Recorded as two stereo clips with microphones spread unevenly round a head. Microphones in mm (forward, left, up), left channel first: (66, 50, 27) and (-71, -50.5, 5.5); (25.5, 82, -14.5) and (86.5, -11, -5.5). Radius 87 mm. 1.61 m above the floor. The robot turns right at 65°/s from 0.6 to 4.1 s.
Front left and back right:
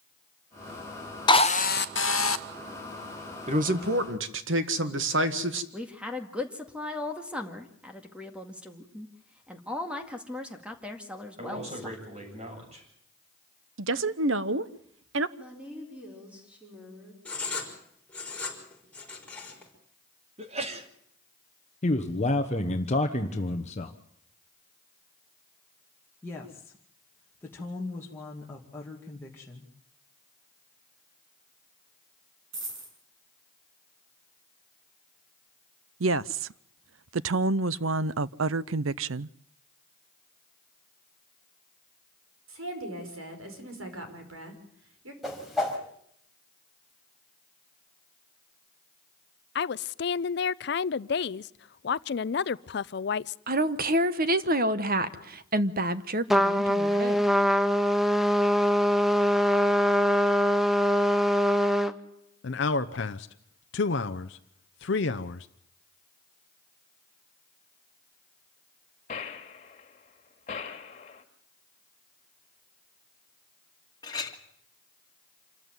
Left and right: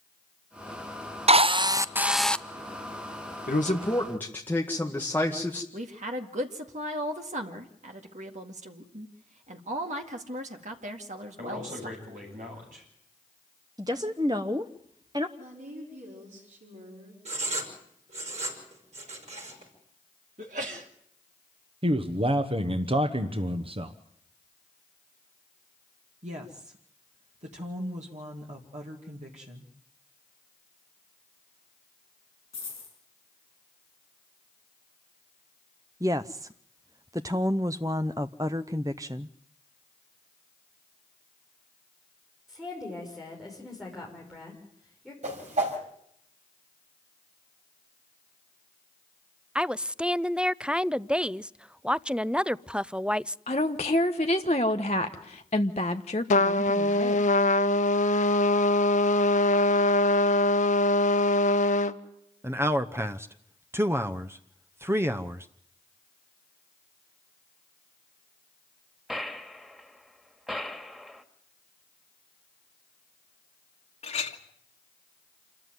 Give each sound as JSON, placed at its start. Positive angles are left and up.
{"t": 1.3, "sound": "a drill", "azimuth_deg": -30, "distance_m": 0.8}
{"t": 3.5, "sound": "a man speaking", "azimuth_deg": 160, "distance_m": 1.8}
{"t": 5.7, "sound": "a woman speaking", "azimuth_deg": -60, "distance_m": 2.0}
{"t": 11.4, "sound": "a man speaking", "azimuth_deg": -90, "distance_m": 8.0}
{"t": 13.8, "sound": "a woman speaking", "azimuth_deg": -125, "distance_m": 0.9}
{"t": 15.4, "sound": "a woman speaking", "azimuth_deg": -60, "distance_m": 6.0}
{"t": 17.2, "sound": "writing", "azimuth_deg": -45, "distance_m": 5.5}
{"t": 20.4, "sound": "a sneeze", "azimuth_deg": -85, "distance_m": 2.5}
{"t": 21.8, "sound": "a man speaking", "azimuth_deg": -15, "distance_m": 1.2}
{"t": 26.2, "sound": "a woman speaking", "azimuth_deg": -40, "distance_m": 2.5}
{"t": 32.5, "sound": "a dropped coin", "azimuth_deg": -160, "distance_m": 7.5}
{"t": 36.0, "sound": "a woman speaking", "azimuth_deg": -125, "distance_m": 0.5}
{"t": 42.5, "sound": "a woman speaking", "azimuth_deg": -145, "distance_m": 5.5}
{"t": 45.2, "sound": "a whoosh", "azimuth_deg": -55, "distance_m": 4.5}
{"t": 49.5, "sound": "a woman speaking", "azimuth_deg": 20, "distance_m": 0.5}
{"t": 53.5, "sound": "a woman speaking", "azimuth_deg": 175, "distance_m": 1.1}
{"t": 56.3, "sound": "a trumpet", "azimuth_deg": 125, "distance_m": 0.6}
{"t": 62.4, "sound": "a man speaking", "azimuth_deg": 10, "distance_m": 0.8}
{"t": 69.1, "sound": "a gunshot", "azimuth_deg": 25, "distance_m": 1.8}
{"t": 74.0, "sound": "a clink", "azimuth_deg": 105, "distance_m": 1.8}